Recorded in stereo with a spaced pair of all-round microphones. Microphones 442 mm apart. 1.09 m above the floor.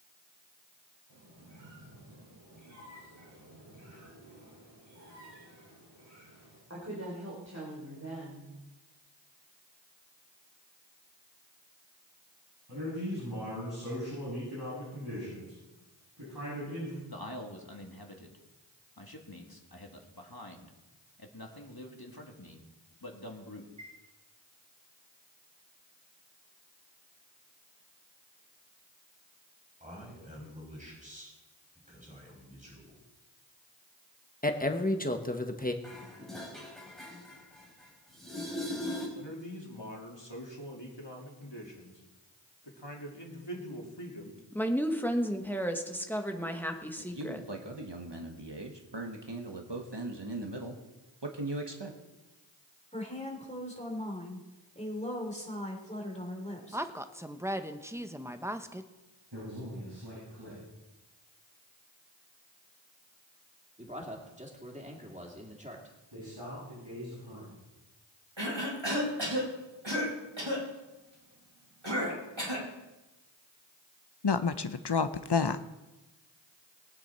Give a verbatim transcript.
I could not help telling her then. Under these modern social and economic conditions, the kind of inf- The isle was uninhabited. My shipmates I had left behind, and nothing lived in front of me but dumb brute. I am malicious because I am miserable. At every jolt over the page. Under these modern social and economic conditions, the kind of individual freedom. My new friends in Paris discovered my happy secret. You, like other young men of the age, burned the candle at both ends and in the middle. What can you expect? Her hand closed on mine. A low sigh fluttered on her lips. I've got some bread and cheese in my basket. There was only a slight click. We brought up just where the anchor was in the chart. They stopped and gazed upon it. Not much of a drop at that.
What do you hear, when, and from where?
1.1 s a squeak: 75° right (ahead or behind), 7.5 m
6.7 s a woman speaking: 35° right (ahead or behind), 3.5 m
12.7 s a man speaking: 60° right (ahead or behind), 8 m
17.1 s a man speaking: 55° left (ahead or behind), 1.9 m
23.8 s a chime: 90° right, 7.5 m
29.8 s a man speaking: 15° right (ahead or behind), 6.5 m
34.4 s a man speaking: 20° left (ahead or behind), 1.2 m
35.8 s dishes clattering: centre (ahead or behind), 4.5 m
39.2 s a man speaking: 70° left (ahead or behind), 2.5 m
44.5 s a woman speaking: 5° left (ahead or behind), 1.4 m
47.0 s a man speaking: 65° right (ahead or behind), 1.4 m
52.9 s a woman speaking: 15° left (ahead or behind), 3.5 m
56.7 s a woman speaking: 5° right (ahead or behind), 0.9 m
59.3 s a man speaking: 60° right (ahead or behind), 8.5 m
63.8 s a man speaking: 15° right (ahead or behind), 2.5 m
66.1 s a man speaking: 85° right, 7.5 m
68.4 s a cough: 85° right, 5 m
74.2 s a woman speaking: 65° left (ahead or behind), 0.6 m